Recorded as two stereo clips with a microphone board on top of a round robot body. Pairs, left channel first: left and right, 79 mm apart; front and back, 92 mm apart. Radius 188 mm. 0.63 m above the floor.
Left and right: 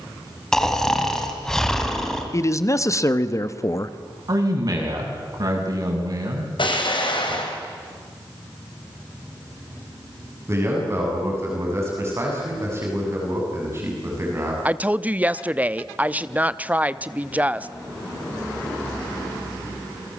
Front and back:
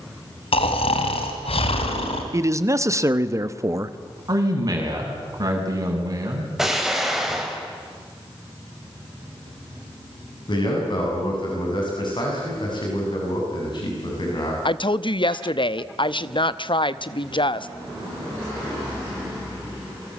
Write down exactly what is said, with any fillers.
It is necessary, therefore... Are you mad? Cried the young man. The young fellow looked at Modeste precisely as he would have looked at a cheap photograph. I told you yesterday I should not try to be just.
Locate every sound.
0.5 s snoring: 5° left, 3 m
2.3 s a man speaking: 130° left, 1.5 m
4.3 s a man speaking: 130° right, 6.5 m
6.6 s an explosion: 95° left, 4.5 m
10.5 s a man speaking: 35° right, 7.5 m
14.7 s a woman speaking: 20° right, 1.0 m